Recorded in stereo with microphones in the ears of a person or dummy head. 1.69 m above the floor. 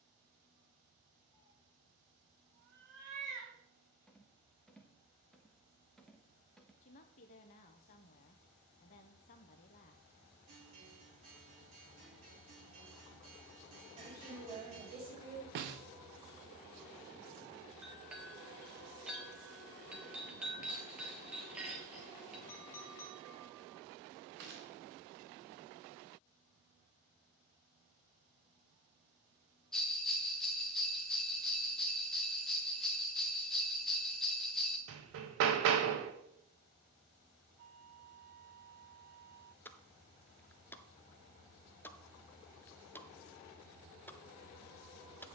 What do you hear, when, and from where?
1.3 s a cat meowing: 70° right (ahead or behind), 3 m; by 3.5 s 50° right (ahead or behind), 3 m
4.1 s a rattle: centre (ahead or behind), 1.2 m
6.8 s a woman speaking: 30° left (ahead or behind), 0.6 m
10.5 s a guitar: 40° right (ahead or behind), 2.5 m
14.0 s a woman speaking: 35° right (ahead or behind), 4.5 m
15.6 s a snare drum: 50° right (ahead or behind), 0.7 m
17.8 s a clink: 5° right (ahead or behind), 1.5 m
22.5 s a clink: 10° left (ahead or behind), 0.7 m
24.4 s a gunshot: 55° right (ahead or behind), 1.5 m
29.7 s a bell: 5° right (ahead or behind), 1.0 m
34.9 s hammering: 75° right (ahead or behind), 1.0 m
37.6 s a flute: 40° right (ahead or behind), 0.8 m
39.6 s a pop: 5° left (ahead or behind), 0.5 m